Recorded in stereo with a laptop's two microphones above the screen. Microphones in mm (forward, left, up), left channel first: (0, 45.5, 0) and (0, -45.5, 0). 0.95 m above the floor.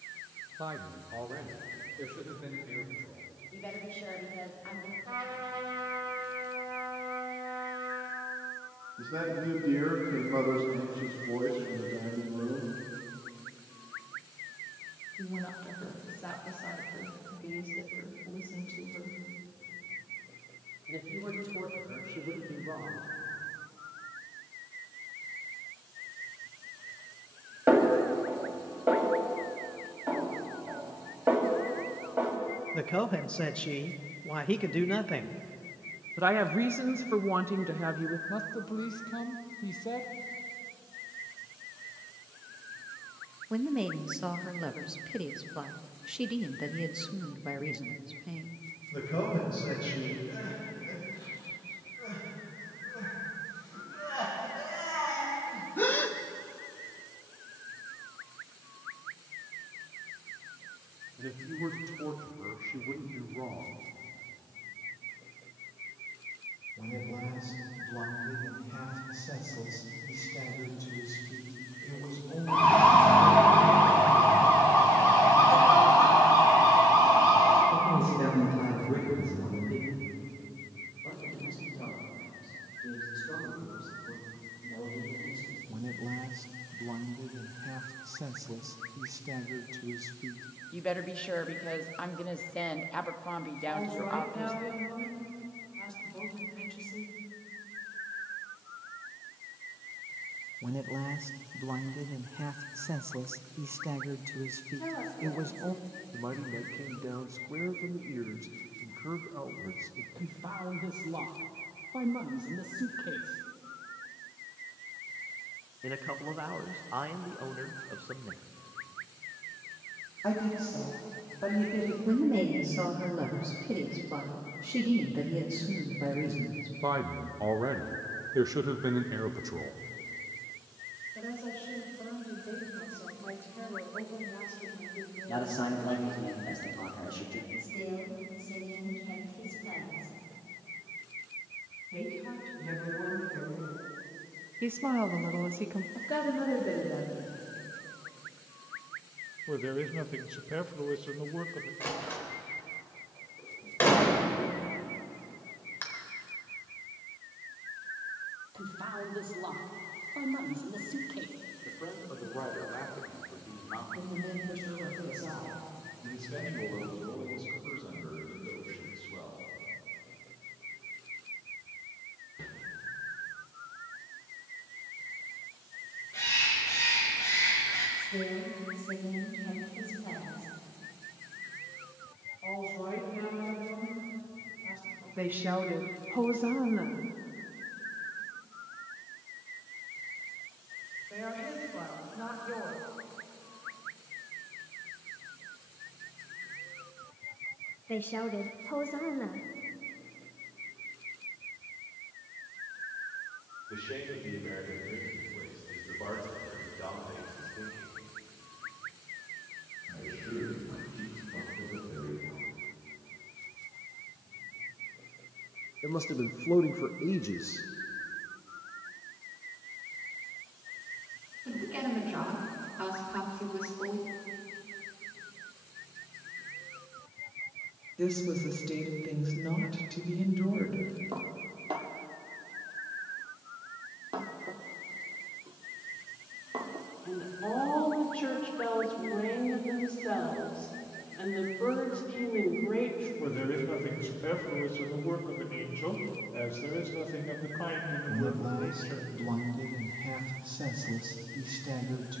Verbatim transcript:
Five minutes already. There should have been air patrol. You better be sure because I'm gonna... Is that you, dear? His mother's anxious voice from the dining room. He went up to her, sat beside her, gazed at her, listened to her. And if you were to torture her, she wouldn't be wrong. The Kohen, said she. Why, he could do nothing. But I have reasons for wanting to have you with... Must the police come? He said. When the maiden saw her lover's piteous plight, she deemed that he had swooned by reason of his pain. The Kohen, said she. And if you were to torture her, she wouldn't do wrong. When at last, bluntly and half senseless, he staggered to his feet, it was only... Only seven times witness on the big. But the domestic telegrams gives the strong proofs for melody and instance. When at last, blinded and half senseless, he staggered to his feet. You better be sure because I'm gonna send Abercrombie down to your office. Now, young woman? Asked the boatman anxiously. When at last, blinded and half senseless, he staggered to his feet. It was only the mighty neck came down square from the ears and curved outwards. Confound this lock. My money's in the suitcase. In a couple of hours, I am the owner of some men. I did so, but he did it. When the maiden saw her lover's piteous plight, she deemed that he had swooned by reason of his pain. Five men already. There should have been an air patrol. But as I should have burned and baited myself, my terror overmastered my good will. Not a sign of life to manifest upon her as she took it. Still, Simeon kept his plans. Hate heart never won fairly. He smiled a little as he complained. I've got another bit of that. For there is nothing superfluous in the work of it. Confound this lock. My money's in the suitcase. The friend of the writer laughed at him for being mounted. And the men pushed her right to the side. He was standing below, rolling his clippers under an ocean swell. Still, Simeon kept his plans. All's right now, young woman? They shouted, Hosanna! They are his flowers, not yours. They shouted, Hosanna! The shame of the American drinking place is the bartender who dominates his thinking. I assure you, my cheeks puffed to the very top. It must have been floating for ages. Could we get him a job? Asked Patsy wistfully. This was a state of things not to be endured. And all the church bells rang of themselves, and the birds came in great... For there is nothing superfluous in the work of an angel, as there is nothing of the kind in the work of nature. Blinded and half senseless, he staggered to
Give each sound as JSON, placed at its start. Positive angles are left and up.
{"t": 0.6, "sound": "a man speaking", "side_deg": -50, "distance_m": 0.8}
{"t": 3.5, "sound": "a woman speaking", "side_deg": 20, "distance_m": 2.0}
{"t": 5.0, "sound": "a trumpet", "side_deg": -55, "distance_m": 2.5}
{"t": 9.0, "sound": "a man speaking", "side_deg": -60, "distance_m": 1.9}
{"t": 15.2, "sound": "a woman speaking", "side_deg": 25, "distance_m": 1.6}
{"t": 20.9, "sound": "a man speaking", "side_deg": -50, "distance_m": 3.0}
{"t": 27.7, "sound": "a snare drum", "side_deg": -25, "distance_m": 2.0}
{"t": 32.7, "sound": "a man speaking", "side_deg": 10, "distance_m": 0.8}
{"t": 36.2, "sound": "a woman speaking", "side_deg": -30, "distance_m": 0.5}
{"t": 38.3, "sound": "a man speaking", "side_deg": 55, "distance_m": 0.8}
{"t": 43.5, "sound": "a woman speaking", "side_deg": -10, "distance_m": 0.9}
{"t": 48.9, "sound": "a man speaking", "side_deg": 70, "distance_m": 3.5}
{"t": 50.3, "sound": "crying", "side_deg": 55, "distance_m": 4.0}
{"t": 55.8, "sound": "a gasp", "side_deg": 25, "distance_m": 0.5}
{"t": 61.2, "sound": "a man speaking", "side_deg": -45, "distance_m": 1.5}
{"t": 66.8, "sound": "a man speaking", "side_deg": 40, "distance_m": 4.0}
{"t": 72.5, "sound": "a siren", "side_deg": 15, "distance_m": 4.5}
{"t": 77.7, "sound": "a man speaking", "side_deg": 60, "distance_m": 2.5}
{"t": 81.0, "sound": "a man speaking", "side_deg": 80, "distance_m": 4.5}
{"t": 85.7, "sound": "a man speaking", "side_deg": -40, "distance_m": 0.7}
{"t": 90.7, "sound": "a woman speaking", "side_deg": 10, "distance_m": 1.0}
{"t": 93.7, "sound": "a woman speaking", "side_deg": 10, "distance_m": 3.5}
{"t": 100.6, "sound": "a man speaking", "side_deg": -30, "distance_m": 0.5}
{"t": 104.8, "sound": "a woman speaking", "side_deg": 55, "distance_m": 3.0}
{"t": 106.1, "sound": "a man speaking", "side_deg": -35, "distance_m": 0.8}
{"t": 110.2, "sound": "a man speaking", "side_deg": -55, "distance_m": 0.8}
{"t": 115.8, "sound": "a man speaking", "side_deg": -25, "distance_m": 0.8}
{"t": 120.2, "sound": "a woman speaking", "side_deg": 50, "distance_m": 2.0}
{"t": 122.0, "sound": "a woman speaking", "side_deg": -30, "distance_m": 1.4}
{"t": 126.8, "sound": "a man speaking", "side_deg": -45, "distance_m": 0.8}
{"t": 131.2, "sound": "a woman speaking", "side_deg": 25, "distance_m": 4.5}
{"t": 135.3, "sound": "a man speaking", "side_deg": 65, "distance_m": 2.5}
{"t": 137.6, "sound": "a woman speaking", "side_deg": 70, "distance_m": 5.5}
{"t": 141.9, "sound": "a woman speaking", "side_deg": 15, "distance_m": 5.0}
{"t": 144.6, "sound": "a woman speaking", "side_deg": -25, "distance_m": 0.9}
{"t": 145.9, "sound": "a woman speaking", "side_deg": 50, "distance_m": 2.5}
{"t": 149.5, "sound": "a man speaking", "side_deg": -10, "distance_m": 0.8}
{"t": 151.8, "sound": "a door slam", "side_deg": 25, "distance_m": 2.5}
{"t": 158.5, "sound": "a man speaking", "side_deg": -75, "distance_m": 1.7}
{"t": 161.7, "sound": "a man speaking", "side_deg": 35, "distance_m": 2.5}
{"t": 163.9, "sound": "a woman speaking", "side_deg": -80, "distance_m": 2.5}
{"t": 166.0, "sound": "a man speaking", "side_deg": 5, "distance_m": 6.0}
{"t": 172.4, "sound": "a whoosh", "side_deg": 75, "distance_m": 3.0}
{"t": 176.1, "sound": "a bird", "side_deg": 35, "distance_m": 4.5}
{"t": 178.0, "sound": "a woman speaking", "side_deg": 75, "distance_m": 4.5}
{"t": 182.4, "sound": "a woman speaking", "side_deg": 55, "distance_m": 5.0}
{"t": 185.2, "sound": "a woman speaking", "side_deg": -25, "distance_m": 1.4}
{"t": 191.1, "sound": "a woman speaking", "side_deg": 5, "distance_m": 3.5}
{"t": 197.9, "sound": "a woman speaking", "side_deg": 25, "distance_m": 1.1}
{"t": 203.7, "sound": "a man speaking", "side_deg": 65, "distance_m": 4.0}
{"t": 209.9, "sound": "a man speaking", "side_deg": 40, "distance_m": 5.0}
{"t": 215.8, "sound": "a man speaking", "side_deg": 35, "distance_m": 0.6}
{"t": 221.4, "sound": "a woman speaking", "side_deg": -20, "distance_m": 2.5}
{"t": 228.0, "sound": "a woman speaking", "side_deg": 5, "distance_m": 1.6}
{"t": 231.1, "sound": "dishes clattering", "side_deg": -85, "distance_m": 1.5}
{"t": 237.1, "sound": "a woman speaking", "side_deg": 15, "distance_m": 3.0}
{"t": 243.2, "sound": "a man speaking", "side_deg": 30, "distance_m": 1.7}
{"t": 248.1, "sound": "a man speaking", "side_deg": -70, "distance_m": 1.4}